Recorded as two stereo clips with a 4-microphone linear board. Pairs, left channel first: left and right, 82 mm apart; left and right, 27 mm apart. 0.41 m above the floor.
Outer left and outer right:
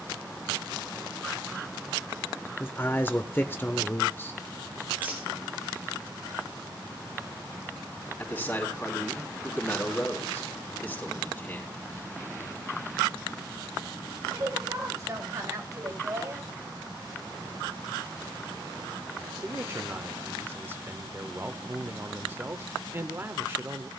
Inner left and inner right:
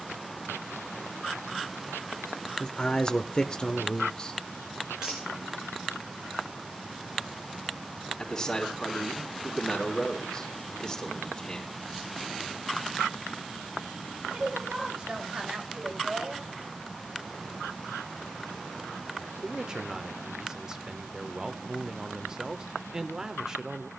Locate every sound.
2.6 s a man speaking: 25° left (ahead or behind), 0.8 m
5.0 s a dropped coin: 20° right (ahead or behind), 3 m
8.2 s a man speaking: 20° left (ahead or behind), 3 m
14.3 s a woman speaking: 40° right (ahead or behind), 2 m
19.4 s a man speaking: 25° right (ahead or behind), 0.8 m